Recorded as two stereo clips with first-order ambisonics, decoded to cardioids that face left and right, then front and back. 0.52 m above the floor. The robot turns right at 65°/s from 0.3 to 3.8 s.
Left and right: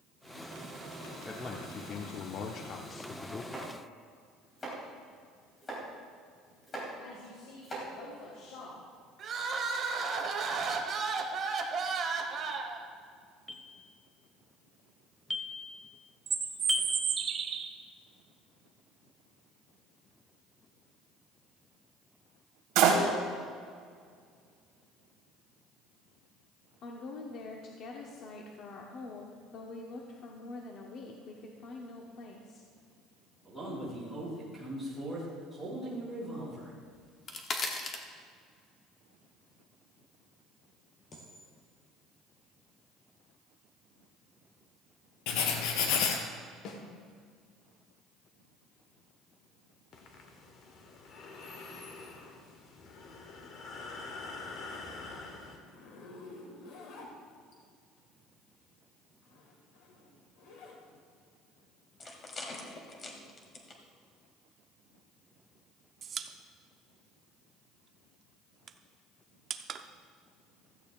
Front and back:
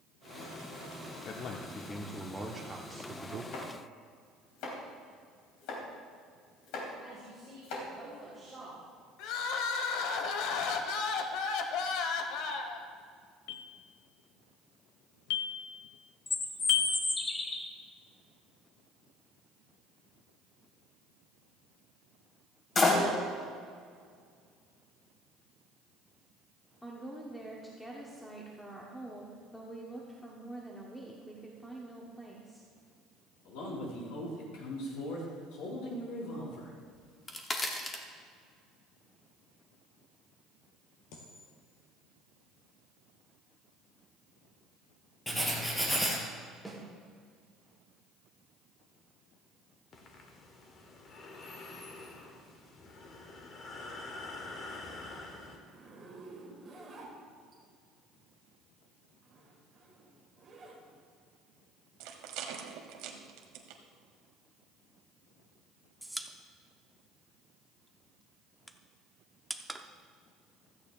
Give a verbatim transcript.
At length he came to a large house with a door. As you see, both are shot. On going there to get a site for our home, though we looked for more than a week, we could find no place. Along with the oath, it comes forth holding a revolver.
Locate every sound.
1.2 s a man speaking: 5° left, 0.9 m; by 3.4 s 145° left, 0.9 m
3.5 s chopping: straight ahead, 3.5 m; by 7.9 s 15° left, 3.5 m
7.0 s a woman speaking: 100° left, 3 m
9.2 s crying: 30° right, 1.0 m
13.5 s a bell: 5° left, 0.7 m
16.3 s a bird: 60° right, 0.9 m
22.8 s a door slam: 65° right, 2.5 m
26.8 s a woman speaking: 80° left, 1.1 m
33.5 s a man speaking: 5° left, 5.5 m
36.9 s a crack: 60° left, 1.1 m
41.1 s a dropped coin: 25° left, 2.5 m
45.3 s writing: 85° left, 1.8 m
46.6 s a snare drum: 90° left, 1.6 m
49.9 s breathing: 50° left, 1.4 m
55.7 s a zipper: 110° left, 2 m
62.0 s a rattle: 155° left, 1.4 m
66.0 s a pop: 90° right, 0.5 m